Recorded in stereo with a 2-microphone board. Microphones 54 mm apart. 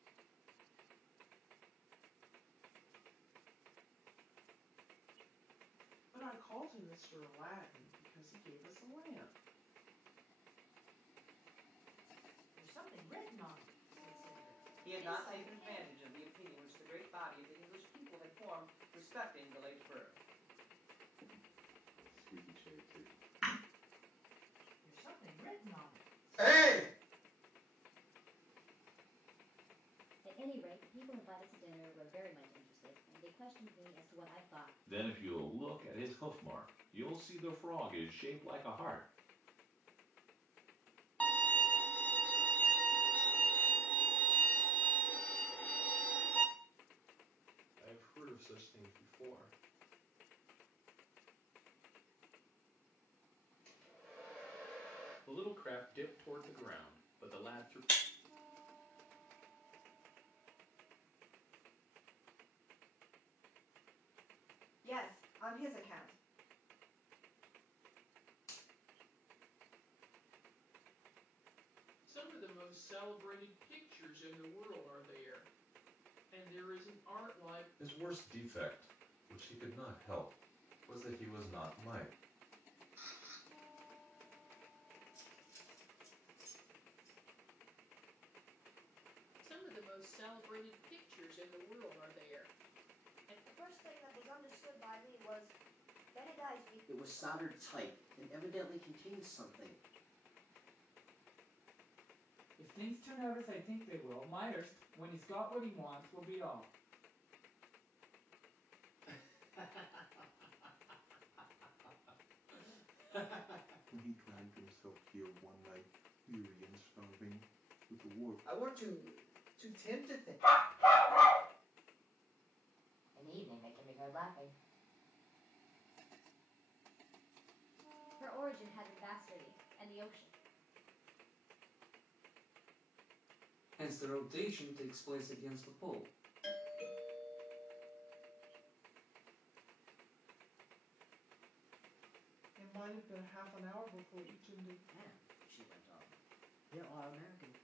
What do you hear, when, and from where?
6.1 s a woman speaking: 35° left (ahead or behind), 1.5 m; by 9.3 s 10° right (ahead or behind), 1.3 m
12.6 s a woman speaking: 50° left (ahead or behind), 1.8 m
14.8 s a man speaking: 15° right (ahead or behind), 0.8 m
21.2 s a squeak: centre (ahead or behind), 0.6 m
23.4 s crushing: centre (ahead or behind), 1.6 m
24.8 s a woman speaking: 55° left (ahead or behind), 2 m
26.4 s a shout: 40° left (ahead or behind), 1.5 m
30.2 s a woman speaking: 5° left (ahead or behind), 0.5 m
34.9 s a man speaking: 10° left (ahead or behind), 0.6 m
41.2 s a violin: 20° left (ahead or behind), 0.5 m
47.8 s a man speaking: 45° left (ahead or behind), 1.7 m
53.6 s a hair dryer: 15° left (ahead or behind), 1.0 m
55.3 s a man speaking: 30° left (ahead or behind), 0.7 m
57.9 s breaking glass: 30° left (ahead or behind), 0.6 m
64.8 s a woman speaking: 50° left (ahead or behind), 1.0 m
68.5 s a finger snap: 65° left (ahead or behind), 1.9 m
72.1 s a woman speaking: 40° left (ahead or behind), 1.7 m
77.8 s a man speaking: 40° left (ahead or behind), 1.9 m
83.0 s a camera shutter: 35° right (ahead or behind), 1.1 m
85.2 s keys jangling: 70° left (ahead or behind), 1.6 m
89.4 s a woman speaking: 15° left (ahead or behind), 0.6 m
93.5 s a woman speaking: 55° left (ahead or behind), 1.4 m
96.9 s a man speaking: centre (ahead or behind), 0.8 m
102.6 s a man speaking: 65° left (ahead or behind), 1.3 m
109.1 s laughter: 50° left (ahead or behind), 1.7 m
113.9 s a man speaking: 15° right (ahead or behind), 0.5 m
118.5 s a man speaking: 25° left (ahead or behind), 1.3 m
120.4 s a dog barking: 75° left (ahead or behind), 1.1 m
123.2 s a woman speaking: 55° left (ahead or behind), 1.7 m
128.2 s a woman speaking: 25° left (ahead or behind), 0.5 m
133.8 s a man speaking: 20° left (ahead or behind), 1.5 m
136.4 s a doorbell: 5° left (ahead or behind), 1.5 m
142.6 s a woman speaking: 15° right (ahead or behind), 0.8 m
144.9 s a man speaking: 30° left (ahead or behind), 0.6 m